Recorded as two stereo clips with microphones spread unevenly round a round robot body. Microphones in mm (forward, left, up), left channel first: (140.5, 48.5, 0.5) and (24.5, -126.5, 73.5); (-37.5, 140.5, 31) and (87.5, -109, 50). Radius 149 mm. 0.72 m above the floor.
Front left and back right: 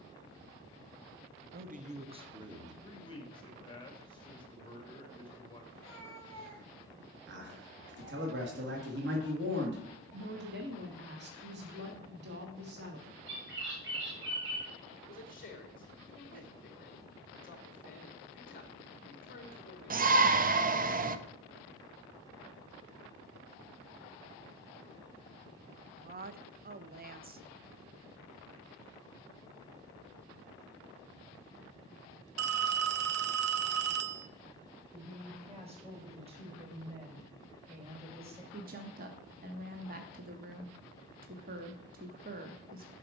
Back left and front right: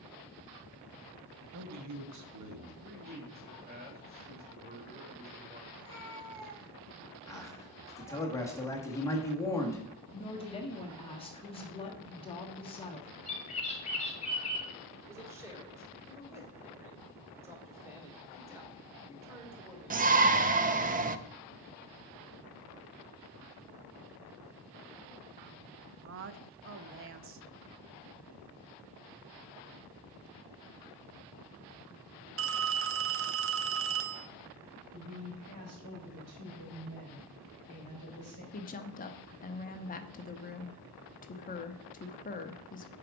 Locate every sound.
1.5 s a man speaking: 70° right, 0.9 m; by 2.7 s 45° right, 2 m
2.8 s a man speaking: 5° right, 2.5 m
5.7 s a cat meowing: 115° right, 3.5 m
7.3 s a man speaking: 170° right, 1.6 m
10.1 s a woman speaking: 175° right, 1.5 m
13.3 s a bird: 175° right, 1.8 m
15.0 s a man speaking: 20° left, 2.5 m
19.9 s a shout: 80° right, 0.8 m
26.0 s a woman speaking: 70° right, 0.8 m
32.4 s a phone ringing: 110° right, 0.6 m
34.9 s a woman speaking: 55° right, 4 m
38.5 s a woman speaking: 175° left, 0.9 m